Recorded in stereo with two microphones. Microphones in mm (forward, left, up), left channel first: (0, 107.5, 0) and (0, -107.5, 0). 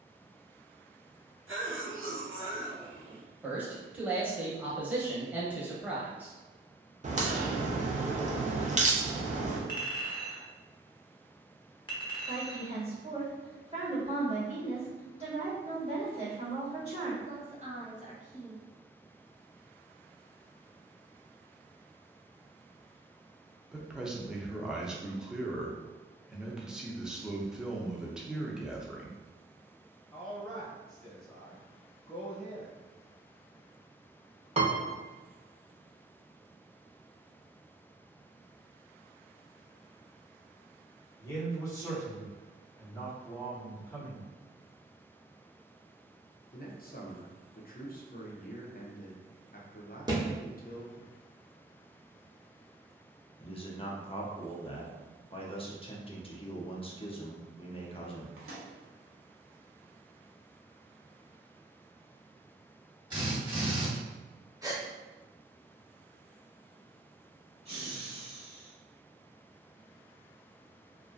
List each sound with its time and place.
1.5 s a cough: 70° right (ahead or behind), 0.9 m
3.4 s a man speaking: 5° right (ahead or behind), 0.8 m
7.0 s a crack: 35° right (ahead or behind), 0.5 m
9.7 s a clink: 20° left (ahead or behind), 0.7 m
12.3 s a woman speaking: 30° right (ahead or behind), 1.7 m
17.2 s a woman speaking: 35° right (ahead or behind), 1.0 m
23.7 s a man speaking: 5° right (ahead or behind), 0.5 m
30.1 s a man speaking: 15° left (ahead or behind), 0.8 m
34.6 s a piano: 30° right (ahead or behind), 0.7 m
41.2 s a man speaking: 15° left (ahead or behind), 1.2 m
46.5 s a man speaking: 40° left (ahead or behind), 0.6 m
50.1 s a thud: 20° right (ahead or behind), 0.7 m
53.4 s a man speaking: 25° left (ahead or behind), 0.6 m
58.4 s a microwave: 80° right, 0.9 m
63.1 s a drill: 20° right (ahead or behind), 1.7 m
64.6 s a gasp: 15° right (ahead or behind), 0.7 m
67.7 s laughter: 45° left (ahead or behind), 0.9 m